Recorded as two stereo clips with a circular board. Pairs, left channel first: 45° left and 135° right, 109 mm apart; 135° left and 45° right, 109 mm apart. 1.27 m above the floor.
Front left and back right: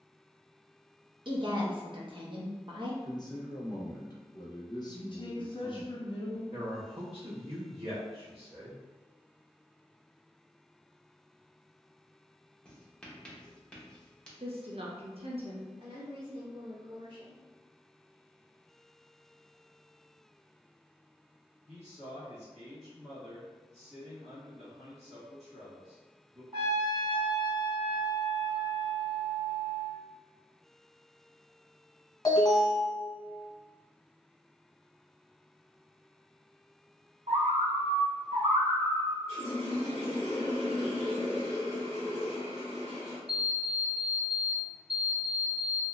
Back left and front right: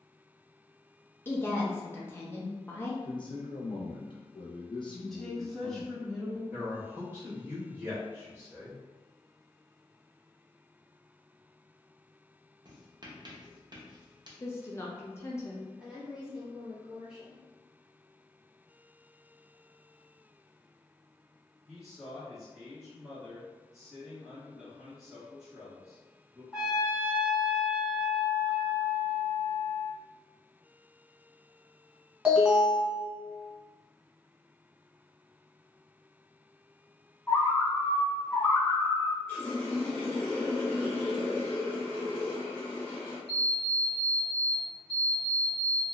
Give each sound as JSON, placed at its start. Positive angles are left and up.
{"t": 1.2, "sound": "a woman speaking", "azimuth_deg": -160, "distance_m": 0.6}
{"t": 3.0, "sound": "a man speaking", "azimuth_deg": 95, "distance_m": 0.7}
{"t": 4.9, "sound": "a woman speaking", "azimuth_deg": 50, "distance_m": 0.6}
{"t": 6.5, "sound": "a man speaking", "azimuth_deg": -110, "distance_m": 1.4}
{"t": 12.7, "sound": "writing", "azimuth_deg": -30, "distance_m": 0.6}
{"t": 14.4, "sound": "a woman speaking", "azimuth_deg": -160, "distance_m": 0.5}
{"t": 15.8, "sound": "a woman speaking", "azimuth_deg": -125, "distance_m": 0.6}
{"t": 21.7, "sound": "a man speaking", "azimuth_deg": -135, "distance_m": 1.8}
{"t": 26.5, "sound": "a trumpet", "azimuth_deg": -130, "distance_m": 1.9}
{"t": 32.2, "sound": "an alarm", "azimuth_deg": 25, "distance_m": 1.2}
{"t": 37.3, "sound": "a bird", "azimuth_deg": -140, "distance_m": 0.9}
{"t": 39.3, "sound": "a running tap", "azimuth_deg": -150, "distance_m": 1.3}
{"t": 43.3, "sound": "an alarm clock", "azimuth_deg": 140, "distance_m": 1.0}